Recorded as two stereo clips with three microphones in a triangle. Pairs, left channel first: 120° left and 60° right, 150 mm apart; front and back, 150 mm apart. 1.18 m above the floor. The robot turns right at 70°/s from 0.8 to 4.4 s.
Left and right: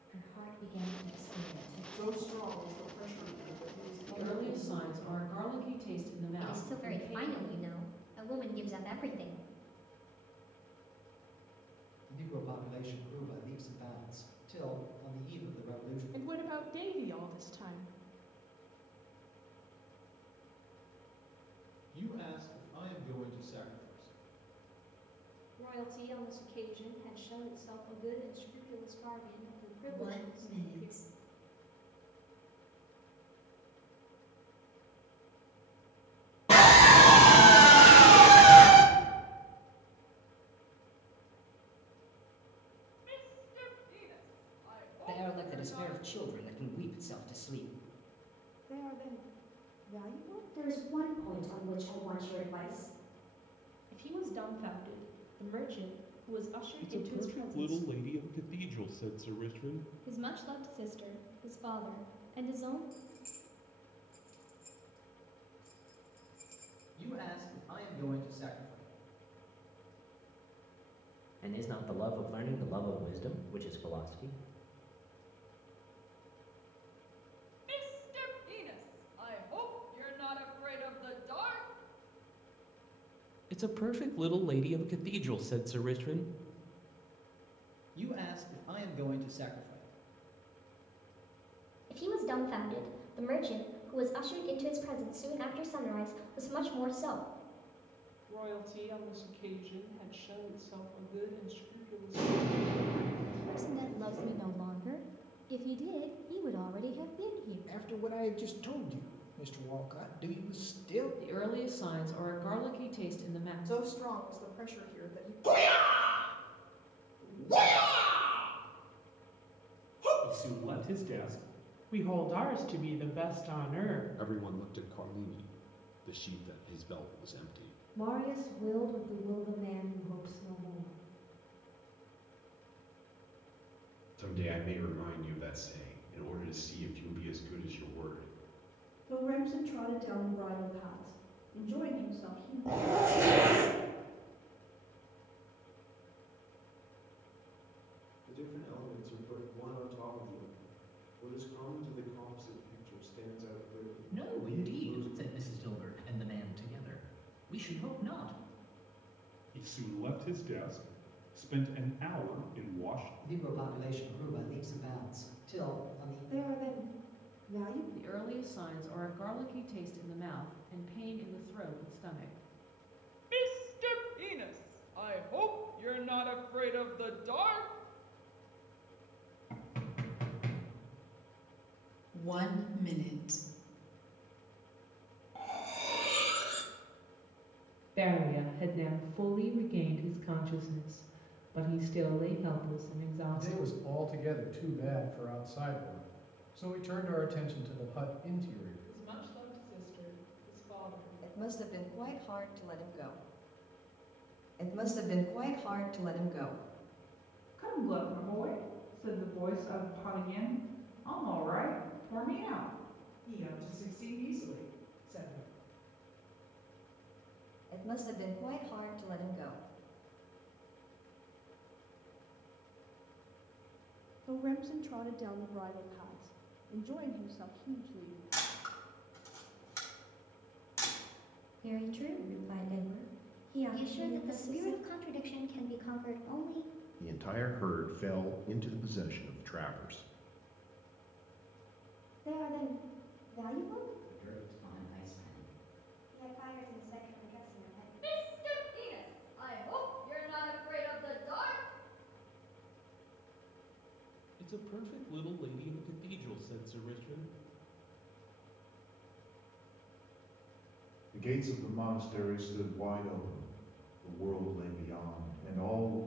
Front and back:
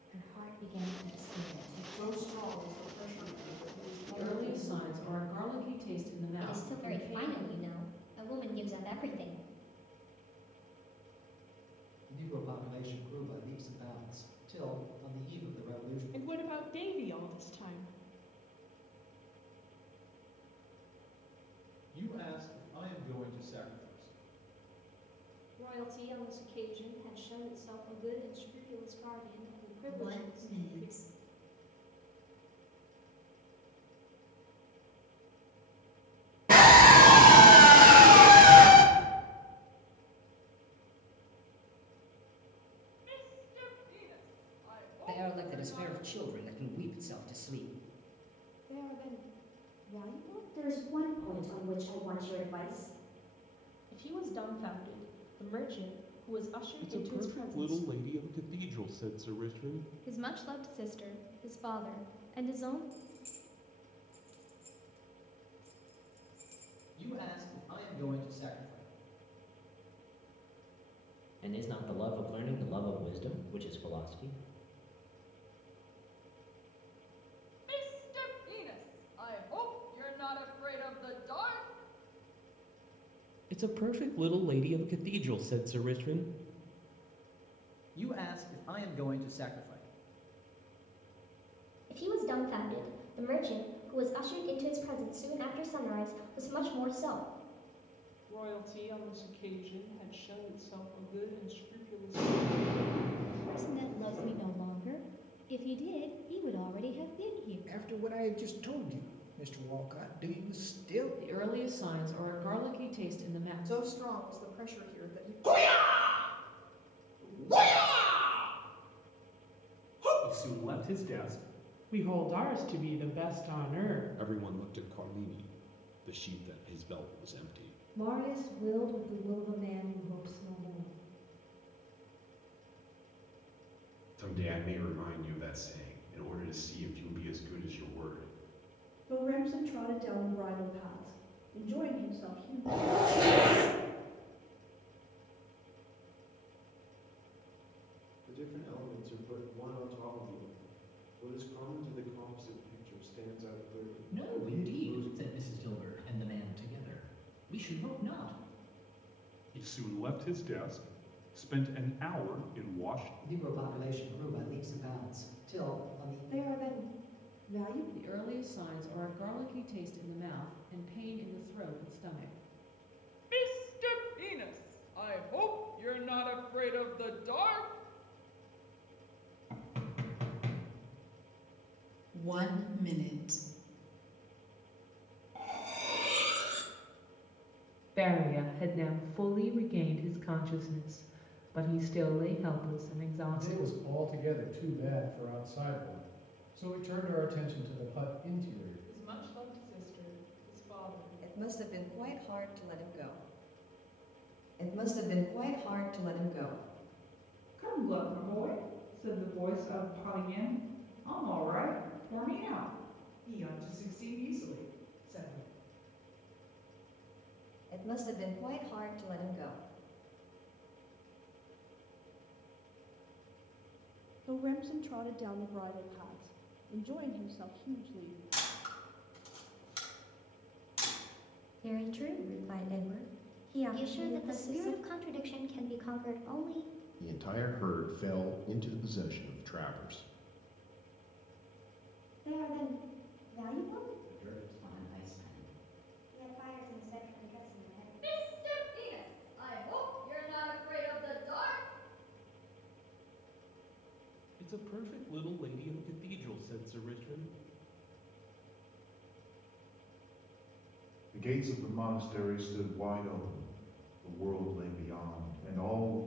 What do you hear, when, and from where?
0.1 s a woman speaking: 135° left, 1.6 m; by 1.8 s 155° right, 1.6 m
1.9 s a woman speaking: 50° right, 2 m; by 5.1 s 120° left, 2 m
4.1 s a woman speaking: 130° left, 3 m; by 7.4 s 155° left, 3 m
6.4 s a woman speaking: 40° left, 1.4 m
12.1 s a man speaking: 120° left, 1.7 m
16.1 s a woman speaking: 5° right, 0.6 m
21.9 s a man speaking: 160° left, 3 m
25.6 s a woman speaking: 140° left, 1.7 m
29.9 s a woman speaking: 40° left, 1.4 m
36.5 s a scream: 165° left, 1.5 m
43.1 s a woman speaking: 145° left, 2 m
45.1 s a man speaking: 165° left, 1.0 m
48.7 s a woman speaking: 45° left, 1.0 m
50.5 s a woman speaking: 70° left, 2.5 m
53.9 s a woman speaking: 55° right, 1.1 m
56.8 s a man speaking: 125° left, 0.5 m
60.1 s a woman speaking: 85° right, 0.7 m
62.9 s keys jangling: 135° left, 0.8 m
67.0 s a man speaking: 40° left, 2.5 m
71.4 s a man speaking: 45° left, 0.9 m
77.7 s a woman speaking: 50° right, 0.8 m
83.5 s a man speaking: 150° right, 0.5 m
88.0 s a man speaking: 75° right, 0.7 m
91.9 s a woman speaking: 155° right, 1.1 m
98.3 s a woman speaking: 30° right, 0.8 m
102.1 s an explosion: 105° left, 3 m
103.5 s a woman speaking: straight ahead, 0.6 m
107.7 s a man speaking: 170° left, 0.8 m
111.2 s a woman speaking: 165° left, 0.9 m
113.7 s a woman speaking: 175° left, 1.5 m
115.4 s a shout: 130° left, 2 m
120.2 s a man speaking: 70° right, 1.3 m
121.9 s a woman speaking: 160° right, 1.2 m
124.2 s a man speaking: 160° left, 0.6 m
128.0 s a woman speaking: 175° left, 1.6 m
134.2 s a man speaking: 110° left, 2.5 m
139.1 s a woman speaking: 90° left, 2.5 m
142.7 s a zipper: 130° right, 1.1 m
148.3 s a man speaking: 125° left, 3 m
154.1 s a man speaking: 30° left, 2.0 m
159.5 s a man speaking: 85° right, 1.0 m
163.2 s a man speaking: 115° left, 2.5 m
166.3 s a woman speaking: 5° left, 0.9 m
167.9 s a woman speaking: 160° right, 1.2 m
173.3 s a woman speaking: 25° right, 0.6 m
179.5 s knocking: 145° left, 0.8 m
182.1 s a woman speaking: 150° left, 1.4 m
185.3 s cutlery clinking: 155° left, 0.8 m
188.0 s a woman speaking: 90° right, 1.2 m
193.3 s a man speaking: 160° right, 1.2 m
198.9 s a woman speaking: 70° left, 3 m
201.2 s a woman speaking: straight behind, 0.8 m
204.6 s a woman speaking: 30° left, 1.5 m
207.6 s a woman speaking: 165° left, 2.5 m
213.2 s a woman speaking: 85° left, 2.5 m
217.7 s a woman speaking: 60° left, 1.4 m
224.3 s a woman speaking: 120° right, 0.6 m
228.3 s a camera shutter: 50° left, 1.7 m
231.6 s a woman speaking: 90° right, 1.3 m
233.7 s a woman speaking: 95° left, 0.9 m
237.0 s a man speaking: 45° left, 0.7 m
242.2 s a woman speaking: 55° left, 2.5 m
244.1 s a man speaking: 125° left, 1.5 m
246.1 s a woman speaking: 145° left, 2.5 m
248.0 s a woman speaking: 175° left, 1.6 m
254.4 s a man speaking: 75° left, 0.8 m
261.1 s a man speaking: 100° left, 2.5 m